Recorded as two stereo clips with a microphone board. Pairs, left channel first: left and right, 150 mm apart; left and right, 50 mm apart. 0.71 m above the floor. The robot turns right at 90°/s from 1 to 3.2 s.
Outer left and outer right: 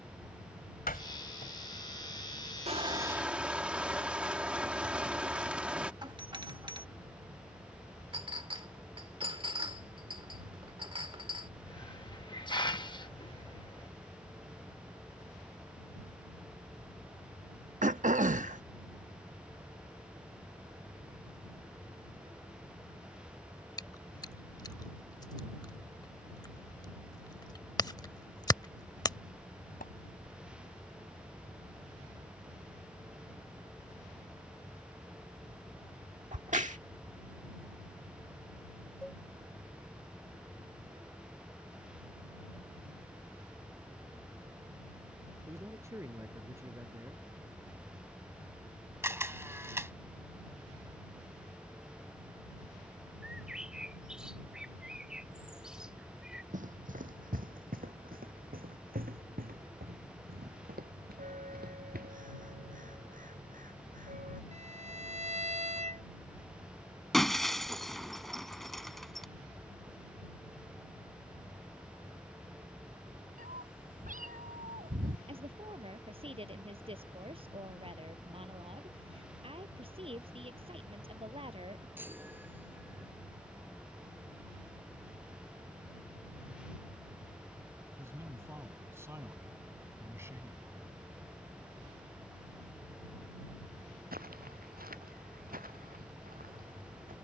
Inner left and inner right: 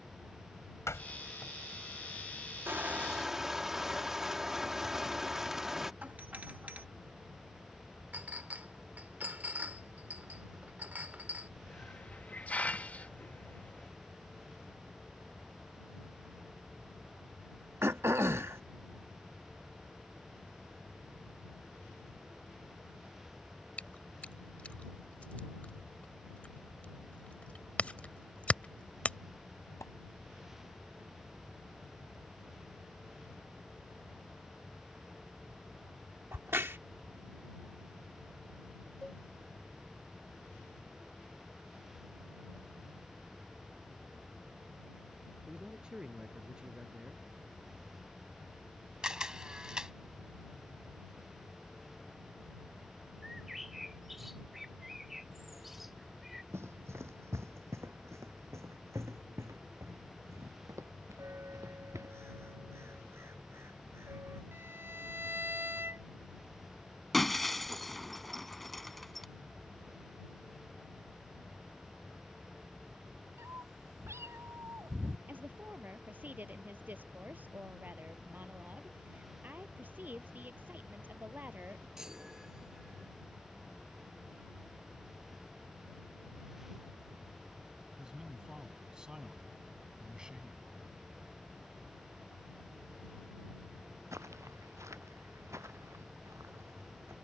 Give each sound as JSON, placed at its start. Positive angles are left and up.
{"t": 0.9, "sound": "a door slam", "side_deg": 75}
{"t": 2.7, "sound": "crushing", "azimuth_deg": -60}
{"t": 6.0, "sound": "a doorbell", "side_deg": -30}
{"t": 8.1, "sound": "a clink", "side_deg": -35}
{"t": 11.7, "sound": "a hiss", "side_deg": 30}
{"t": 17.8, "sound": "throat clearing", "side_deg": -60}
{"t": 23.8, "sound": "chewing", "side_deg": 25}
{"t": 29.8, "sound": "a splash", "side_deg": 75}
{"t": 36.3, "sound": "a crack", "side_deg": -55}
{"t": 39.0, "sound": "a cowbell", "side_deg": 5}
{"t": 45.5, "sound": "a man speaking", "side_deg": -20}
{"t": 49.0, "sound": "a camera shutter", "side_deg": -15}
{"t": 53.2, "sound": "a bird", "side_deg": -5}
{"t": 56.5, "sound": "running footsteps", "side_deg": -60}
{"t": 61.2, "sound": "a bell", "side_deg": -60}
{"t": 64.5, "sound": "a violin", "side_deg": -50}
{"t": 67.1, "sound": "breaking glass", "side_deg": 0}
{"t": 73.4, "sound": "a cat meowing", "side_deg": -60}
{"t": 75.3, "sound": "a woman speaking", "side_deg": -35}
{"t": 82.0, "sound": "a chime", "side_deg": -15}
{"t": 88.0, "sound": "a man speaking", "side_deg": -15}
{"t": 94.1, "sound": "footsteps", "side_deg": -80}